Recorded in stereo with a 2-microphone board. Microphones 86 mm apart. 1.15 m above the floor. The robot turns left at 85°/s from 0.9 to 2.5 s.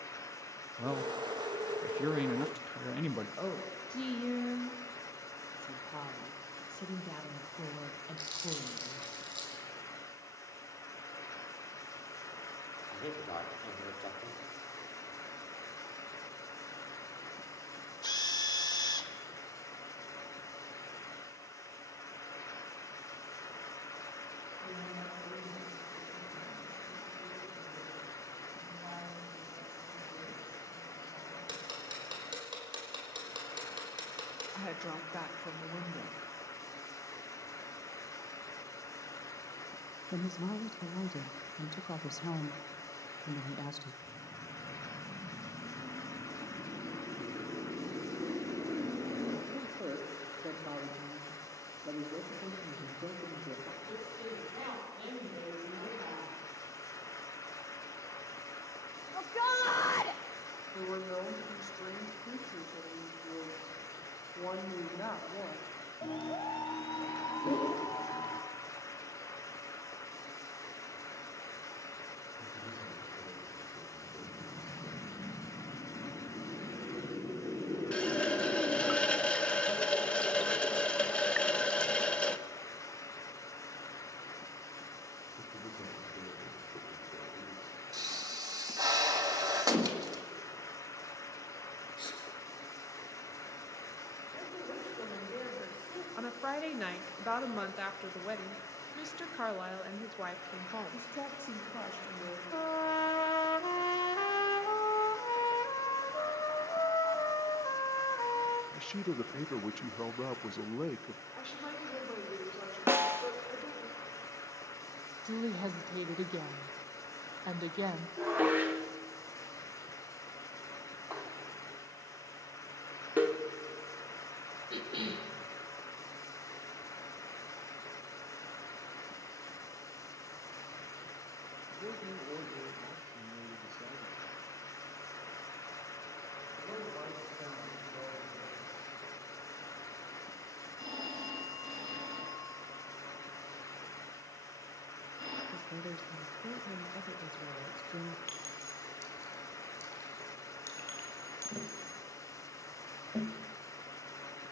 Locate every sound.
0.8 s a man speaking: 40° right, 0.7 m; by 3.3 s straight behind, 0.7 m
3.4 s a woman speaking: 10° left (ahead or behind), 1.2 m
8.2 s crumpling: 65° right (ahead or behind), 5.5 m
12.9 s a man speaking: 80° left, 2.5 m
18.0 s a drill: 55° left (ahead or behind), 1.1 m
24.6 s a woman speaking: 80° right, 9.5 m
31.5 s ticking: 65° right (ahead or behind), 5 m
34.5 s a woman speaking: 5° left (ahead or behind), 1.3 m
40.1 s a woman speaking: 45° left (ahead or behind), 0.8 m
44.0 s a whoosh: 45° right (ahead or behind), 8 m
49.5 s a man speaking: 50° right (ahead or behind), 1.9 m
53.8 s a woman speaking: 90° right, 8.5 m
59.1 s a shout: 40° left (ahead or behind), 0.5 m
60.7 s a woman speaking: 40° left (ahead or behind), 1.8 m
66.0 s a clap: 90° left, 1.9 m
67.4 s a whoosh: 75° left (ahead or behind), 3.5 m
72.4 s a man speaking: 15° right (ahead or behind), 5 m
74.0 s a whoosh: 80° right, 8 m
77.9 s a running tap: 15° left (ahead or behind), 0.9 m
85.4 s a man speaking: 85° left, 3.5 m
87.9 s a pop: 50° right (ahead or behind), 2 m
92.0 s a sneeze: 65° left (ahead or behind), 2 m
94.3 s a woman speaking: 15° left (ahead or behind), 5 m
96.2 s a woman speaking: centre (ahead or behind), 1.3 m
100.9 s a woman speaking: 25° left (ahead or behind), 2 m
102.5 s a trumpet: 65° left (ahead or behind), 1.1 m
108.7 s a man speaking: 5° left (ahead or behind), 0.5 m
111.3 s a woman speaking: 15° left (ahead or behind), 4 m
112.9 s a snare drum: 30° right (ahead or behind), 0.9 m
115.2 s a woman speaking: 55° right (ahead or behind), 0.7 m
118.2 s dishes clattering: 20° right (ahead or behind), 1.7 m
124.7 s a cough: 75° right (ahead or behind), 2.5 m
131.7 s a man speaking: 40° right (ahead or behind), 1.7 m
136.6 s a man speaking: 35° right (ahead or behind), 7 m
140.8 s a phone ringing: 65° right (ahead or behind), 5 m
145.5 s a woman speaking: 70° right (ahead or behind), 0.8 m
148.3 s a clink: 30° left (ahead or behind), 2 m
151.5 s tapping: 5° right (ahead or behind), 1.1 m